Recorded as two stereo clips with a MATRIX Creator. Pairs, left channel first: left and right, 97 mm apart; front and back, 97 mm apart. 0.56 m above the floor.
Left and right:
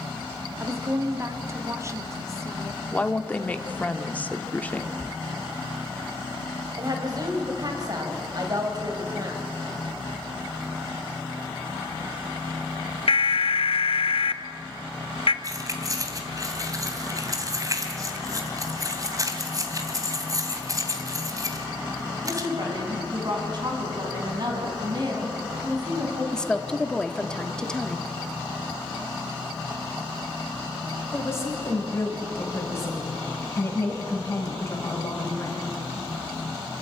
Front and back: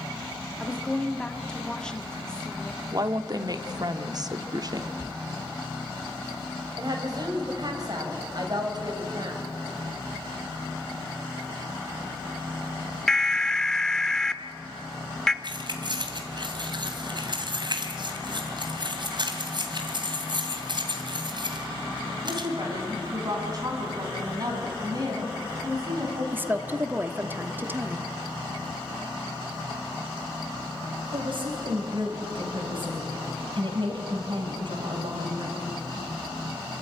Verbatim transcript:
I was going back to Washington, D C Why won't they make friends, said Cruikshank. And had resumed the pack saddle, I got onto the cab. He spoke to the boy from time to time. There was something really particular, and it made the companions of our long run.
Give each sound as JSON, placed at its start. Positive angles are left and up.
{"t": 0.6, "sound": "a woman speaking", "azimuth_deg": -75, "distance_m": 1.4}
{"t": 2.9, "sound": "a woman speaking", "azimuth_deg": 160, "distance_m": 1.0}
{"t": 5.0, "sound": "a thud", "azimuth_deg": 140, "distance_m": 1.7}
{"t": 6.8, "sound": "a woman speaking", "azimuth_deg": -135, "distance_m": 3.5}
{"t": 13.1, "sound": "an alarm", "azimuth_deg": 85, "distance_m": 0.8}
{"t": 15.4, "sound": "keys jangling", "azimuth_deg": -145, "distance_m": 2.5}
{"t": 22.2, "sound": "a woman speaking", "azimuth_deg": -130, "distance_m": 5.0}
{"t": 26.3, "sound": "a woman speaking", "azimuth_deg": 160, "distance_m": 1.1}
{"t": 31.1, "sound": "a woman speaking", "azimuth_deg": 150, "distance_m": 3.0}